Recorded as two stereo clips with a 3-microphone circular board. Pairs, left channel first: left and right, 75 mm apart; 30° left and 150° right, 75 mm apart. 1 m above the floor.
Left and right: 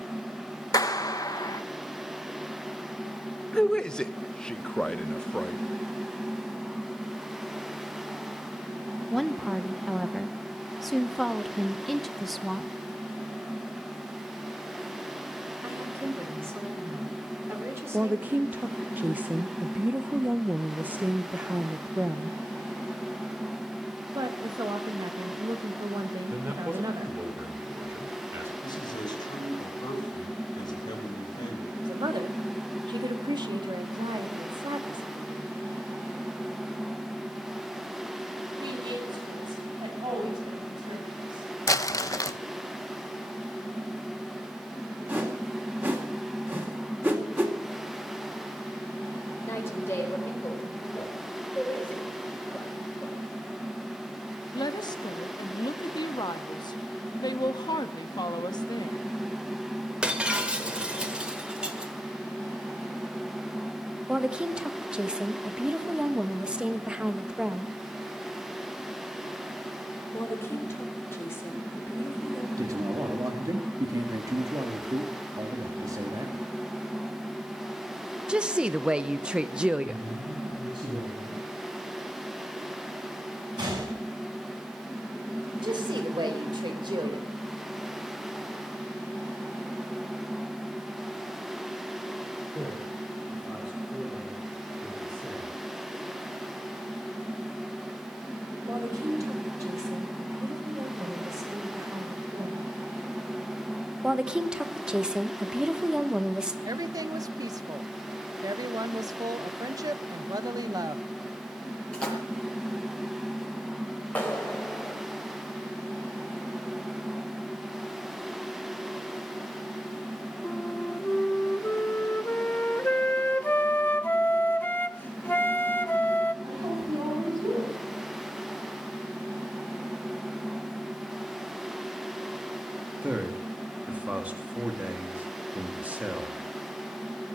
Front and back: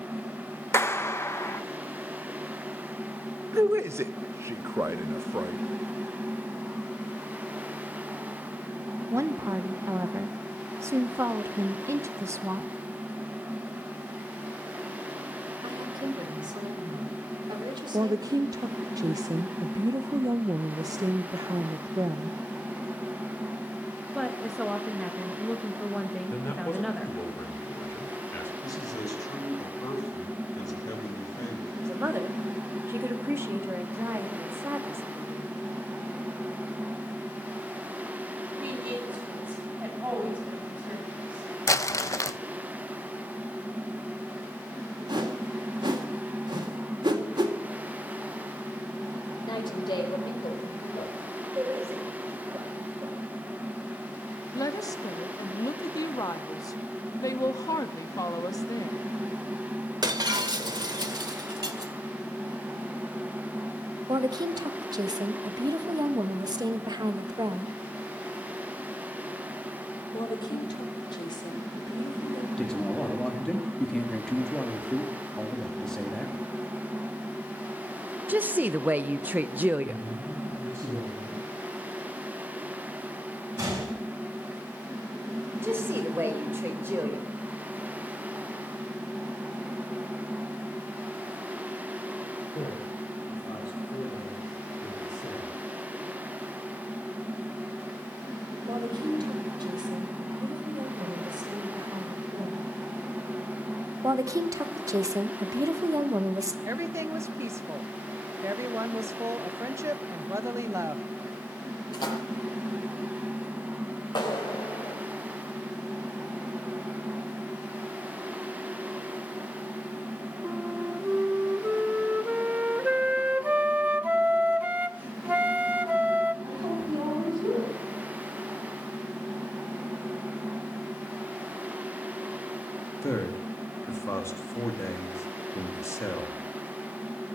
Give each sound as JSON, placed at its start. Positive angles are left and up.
{"t": 0.7, "sound": "a clap", "azimuth_deg": 75, "distance_m": 0.8}
{"t": 3.5, "sound": "a man speaking", "azimuth_deg": 170, "distance_m": 0.6}
{"t": 9.1, "sound": "a woman speaking", "azimuth_deg": 180, "distance_m": 0.7}
{"t": 15.6, "sound": "a woman speaking", "azimuth_deg": -150, "distance_m": 2.5}
{"t": 17.9, "sound": "a woman speaking", "azimuth_deg": -155, "distance_m": 0.6}
{"t": 24.1, "sound": "a woman speaking", "azimuth_deg": -60, "distance_m": 1.0}
{"t": 26.3, "sound": "a man speaking", "azimuth_deg": -30, "distance_m": 3.5}
{"t": 28.6, "sound": "a man speaking", "azimuth_deg": 70, "distance_m": 4.0}
{"t": 31.8, "sound": "a woman speaking", "azimuth_deg": -95, "distance_m": 1.9}
{"t": 38.6, "sound": "a woman speaking", "azimuth_deg": -80, "distance_m": 7.0}
{"t": 41.7, "sound": "crumpling", "azimuth_deg": 60, "distance_m": 0.6}
{"t": 45.1, "sound": "a whoosh", "azimuth_deg": -155, "distance_m": 3.0}
{"t": 49.5, "sound": "a woman speaking", "azimuth_deg": 30, "distance_m": 4.5}
{"t": 51.5, "sound": "a man speaking", "azimuth_deg": 165, "distance_m": 1.8}
{"t": 54.5, "sound": "a woman speaking", "azimuth_deg": 65, "distance_m": 1.1}
{"t": 60.0, "sound": "breaking glass", "azimuth_deg": -165, "distance_m": 1.5}
{"t": 64.1, "sound": "a woman speaking", "azimuth_deg": -165, "distance_m": 1.2}
{"t": 70.1, "sound": "a woman speaking", "azimuth_deg": 35, "distance_m": 3.5}
{"t": 72.6, "sound": "a man speaking", "azimuth_deg": -50, "distance_m": 1.7}
{"t": 78.3, "sound": "a woman speaking", "azimuth_deg": -145, "distance_m": 0.5}
{"t": 79.8, "sound": "a man speaking", "azimuth_deg": -95, "distance_m": 7.0}
{"t": 83.6, "sound": "a gunshot", "azimuth_deg": -110, "distance_m": 8.0}
{"t": 85.6, "sound": "a woman speaking", "azimuth_deg": -90, "distance_m": 3.5}
{"t": 92.5, "sound": "a man speaking", "azimuth_deg": 0, "distance_m": 2.5}
{"t": 98.7, "sound": "a woman speaking", "azimuth_deg": -135, "distance_m": 3.5}
{"t": 104.0, "sound": "a woman speaking", "azimuth_deg": -165, "distance_m": 1.1}
{"t": 106.7, "sound": "a woman speaking", "azimuth_deg": -105, "distance_m": 0.6}
{"t": 111.9, "sound": "a splash", "azimuth_deg": 15, "distance_m": 5.0}
{"t": 114.2, "sound": "a clap", "azimuth_deg": 20, "distance_m": 3.0}
{"t": 120.4, "sound": "a flute", "azimuth_deg": 150, "distance_m": 0.6}
{"t": 126.4, "sound": "a woman speaking", "azimuth_deg": -120, "distance_m": 7.5}
{"t": 133.0, "sound": "a man speaking", "azimuth_deg": -20, "distance_m": 2.0}